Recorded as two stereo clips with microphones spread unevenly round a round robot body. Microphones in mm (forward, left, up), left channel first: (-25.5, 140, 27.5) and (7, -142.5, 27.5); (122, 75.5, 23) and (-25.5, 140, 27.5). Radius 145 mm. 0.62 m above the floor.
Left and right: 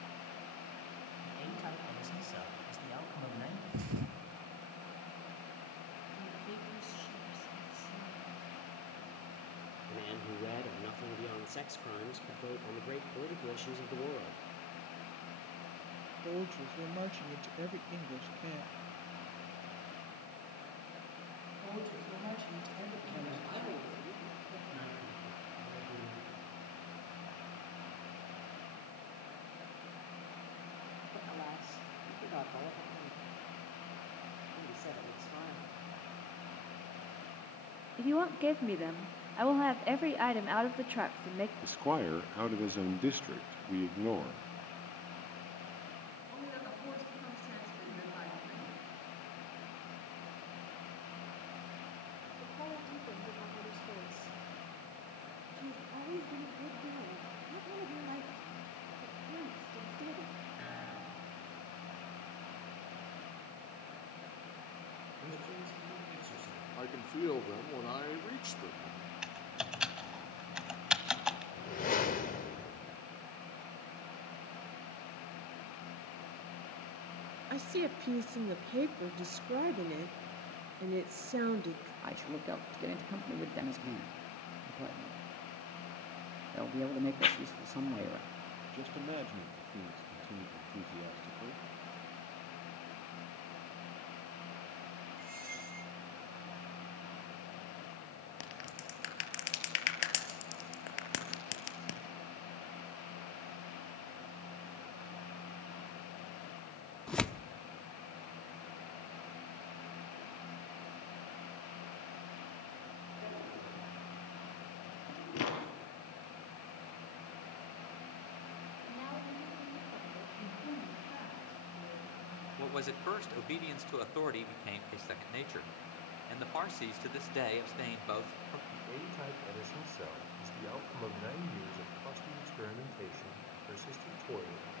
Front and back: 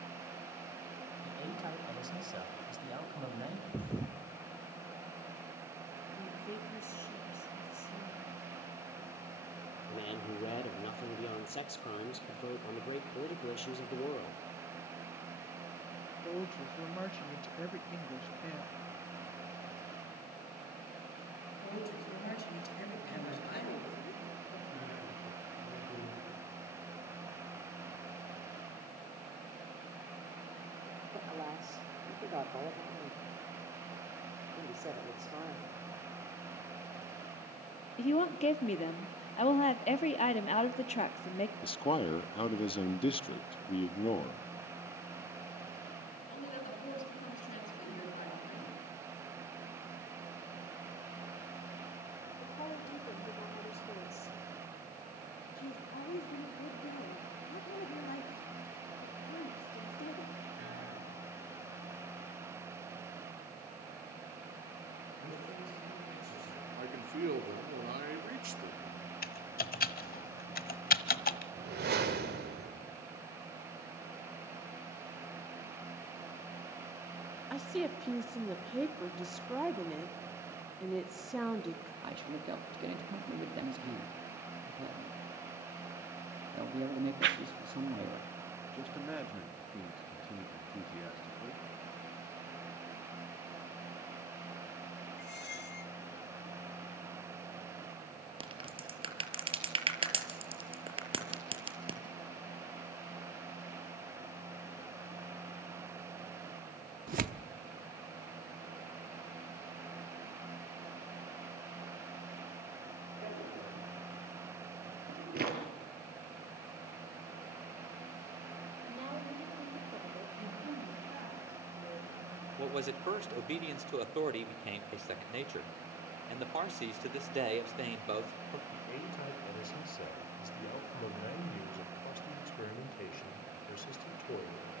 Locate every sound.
1.2 s a man speaking: 95° left, 4.5 m
3.7 s a thud: 105° right, 1.2 m
6.2 s a woman speaking: 50° left, 6 m
9.9 s a man speaking: 30° left, 1.4 m
16.2 s a woman speaking: 95° right, 0.5 m
21.6 s a woman speaking: 10° right, 5.5 m
23.0 s a man speaking: 10° right, 9.5 m
24.7 s a man speaking: 130° right, 7.5 m
31.1 s a man speaking: 90° left, 2 m
38.0 s a woman speaking: straight ahead, 0.9 m
41.6 s a man speaking: 5° right, 0.7 m
46.3 s a woman speaking: 15° left, 7.5 m
52.4 s a woman speaking: 25° left, 2.5 m
55.5 s a woman speaking: 25° right, 1.8 m
60.6 s a piano: 170° right, 7 m
65.2 s a man speaking: 155° right, 7 m
66.8 s a man speaking: 170° left, 1.8 m
69.2 s typing on a keyboard: 5° left, 1.4 m
71.5 s a whoosh: 155° left, 2.5 m
77.5 s a woman speaking: 115° right, 0.9 m
82.0 s a man speaking: 155° right, 1.2 m
87.2 s a whoosh: 170° left, 0.7 m
88.7 s a man speaking: 120° right, 1.3 m
95.2 s a squeak: 20° right, 2 m
98.4 s a crack: 100° left, 3.5 m
107.1 s tearing paper: 175° right, 0.8 m
113.2 s a drawer: 135° left, 5.5 m
118.8 s a woman speaking: 105° left, 3 m
120.4 s a woman speaking: 155° left, 6 m
122.6 s a man speaking: 115° left, 1.7 m
128.7 s a man speaking: 5° right, 3 m